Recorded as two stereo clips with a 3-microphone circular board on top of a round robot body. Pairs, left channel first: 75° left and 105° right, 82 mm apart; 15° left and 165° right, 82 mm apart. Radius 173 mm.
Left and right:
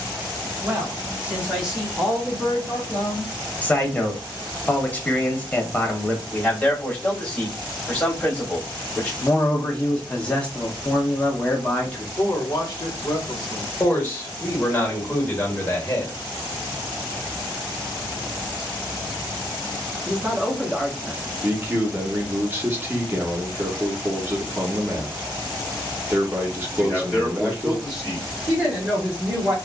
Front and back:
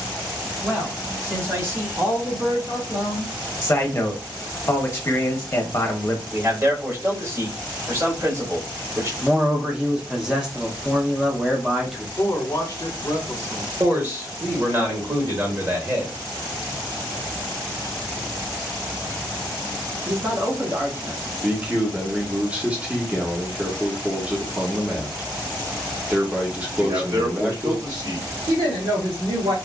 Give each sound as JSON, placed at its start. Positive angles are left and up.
{"t": 0.6, "sound": "a man speaking", "azimuth_deg": -95, "distance_m": 1.4}
{"t": 3.6, "sound": "a man speaking", "azimuth_deg": 20, "distance_m": 1.0}
{"t": 6.3, "sound": "a man speaking", "azimuth_deg": 155, "distance_m": 1.9}
{"t": 9.2, "sound": "a man speaking", "azimuth_deg": 130, "distance_m": 0.9}
{"t": 12.2, "sound": "a man speaking", "azimuth_deg": 60, "distance_m": 1.4}
{"t": 13.8, "sound": "a man speaking", "azimuth_deg": 140, "distance_m": 1.5}
{"t": 20.1, "sound": "a man speaking", "azimuth_deg": 180, "distance_m": 1.2}
{"t": 21.4, "sound": "a man speaking", "azimuth_deg": -115, "distance_m": 1.1}
{"t": 26.8, "sound": "a man speaking", "azimuth_deg": 170, "distance_m": 1.9}
{"t": 28.5, "sound": "a woman speaking", "azimuth_deg": -170, "distance_m": 1.5}